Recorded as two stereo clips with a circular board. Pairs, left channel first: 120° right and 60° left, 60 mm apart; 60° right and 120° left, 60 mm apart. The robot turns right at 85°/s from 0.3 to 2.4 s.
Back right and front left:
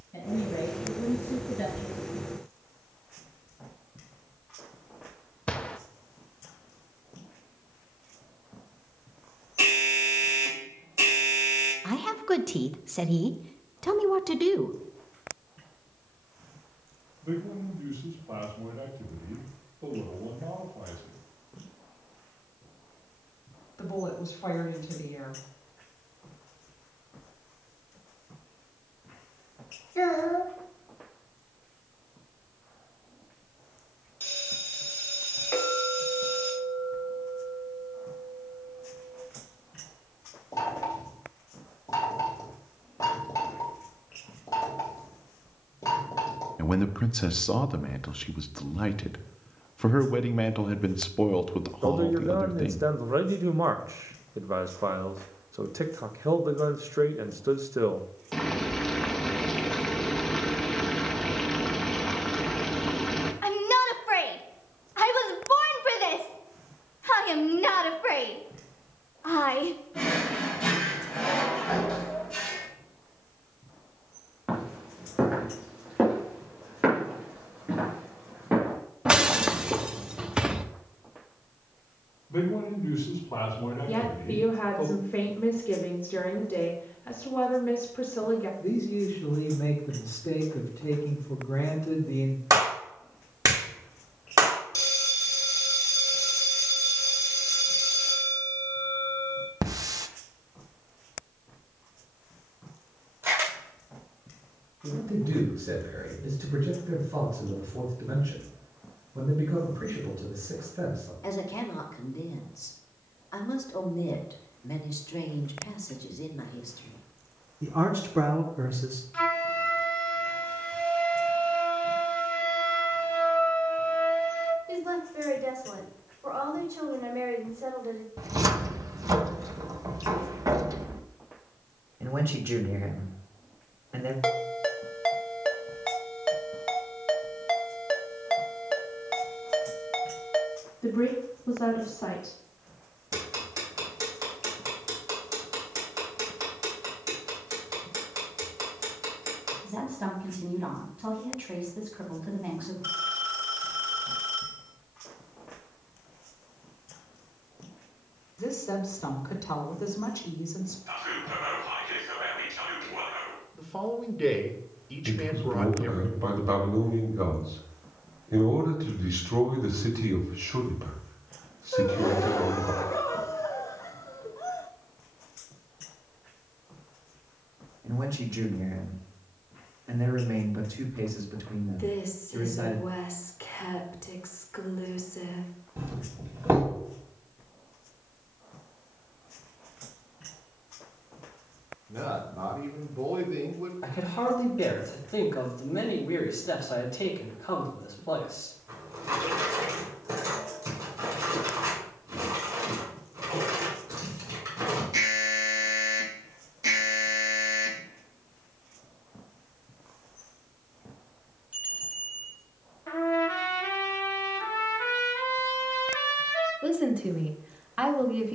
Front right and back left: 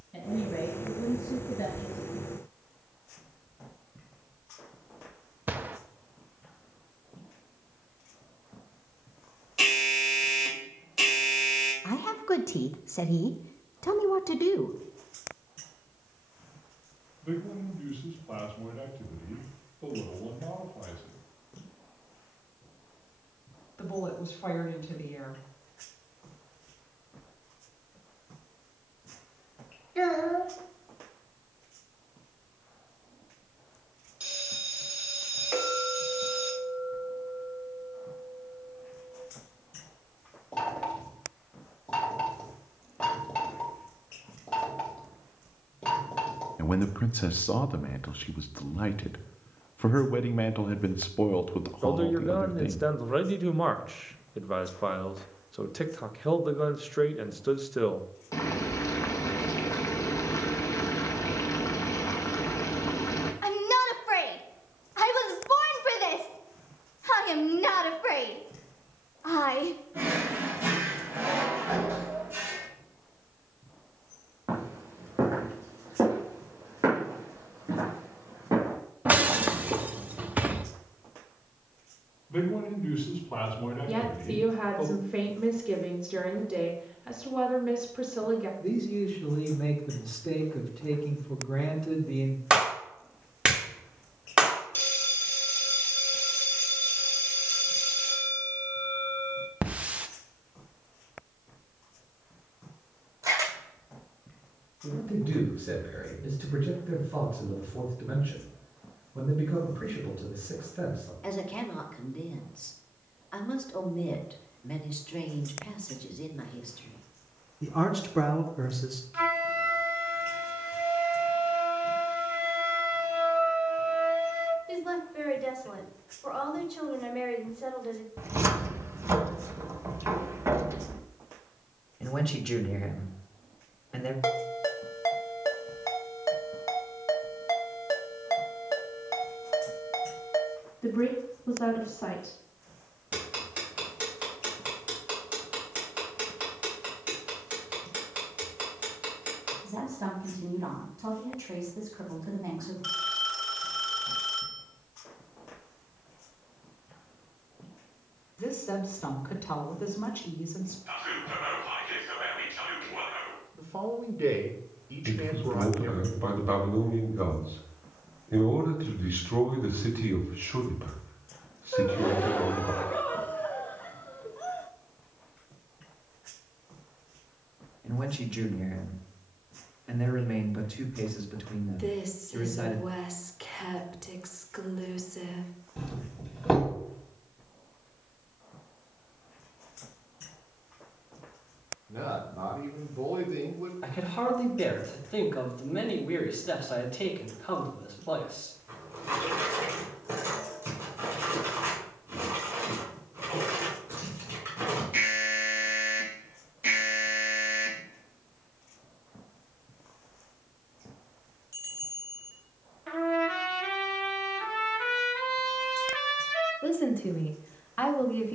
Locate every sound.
0.1 s a woman speaking: 145° right, 5.5 m; by 2.0 s 5° right, 5.5 m
5.5 s a gunshot: 170° left, 0.6 m
9.6 s an alarm: 30° left, 1.9 m
11.8 s a woman speaking: 30° right, 0.7 m
17.2 s a man speaking: 55° left, 4.5 m
23.8 s a woman speaking: 110° right, 2.5 m
29.9 s a child speaking: 140° right, 2.5 m
34.2 s a bell: 175° right, 5.5 m
35.5 s a clink: straight behind, 3.5 m
40.5 s knocking: 135° right, 2.5 m
46.6 s a man speaking: 55° right, 0.6 m
51.8 s a man speaking: 30° left, 0.7 m
58.3 s boiling: 35° right, 1.0 m
63.4 s a shout: 80° right, 0.8 m
69.9 s a drawer: 165° left, 3.5 m
74.5 s footsteps: 135° left, 3.5 m; by 78.8 s 120° left, 6 m
79.0 s breaking glass: 115° left, 0.5 m
82.3 s a man speaking: 130° right, 3.5 m
83.9 s a woman speaking: 170° right, 1.6 m
88.6 s a man speaking: 140° right, 2 m
92.5 s a clap: 45° left, 2 m
94.7 s a bell: 115° right, 3 m
99.6 s a hiss: 50° left, 0.6 m
103.2 s a camera shutter: 105° left, 4 m
104.8 s a man speaking: 65° left, 5.5 m
111.2 s a woman speaking: 130° right, 1.9 m
117.6 s a man speaking: 35° left, 1.1 m
119.1 s a flute: 175° left, 1.5 m
124.7 s a woman speaking: 40° left, 4 m
128.2 s a cupboard door: 80° left, 0.8 m
132.0 s a man speaking: 20° left, 3 m
134.2 s a ringtone: 45° right, 0.9 m
140.8 s a woman speaking: 105° right, 2.5 m
143.1 s ticking: 55° left, 5 m
149.6 s a woman speaking: 120° left, 3 m
152.8 s a phone ringing: 25° left, 1.9 m
158.4 s a woman speaking: 120° right, 3 m
160.9 s whispering: 65° left, 3 m
163.6 s a man speaking: 150° left, 1.6 m
165.1 s a man speaking: 70° left, 3 m
171.7 s a gasp: 115° right, 0.5 m
177.8 s a man speaking: 45° left, 2 m
181.8 s a woman speaking: 155° right, 1.6 m
185.8 s a doorbell: 25° left, 2.5 m
191.9 s a man speaking: 95° left, 2.5 m
193.8 s a man speaking: 130° right, 3 m
198.7 s a drawer: 80° left, 4.5 m
204.9 s an alarm: 65° left, 1.0 m
211.5 s a bell: 125° left, 2 m
212.9 s a trumpet: 145° right, 1.9 m
216.6 s a woman speaking: 5° right, 1.5 m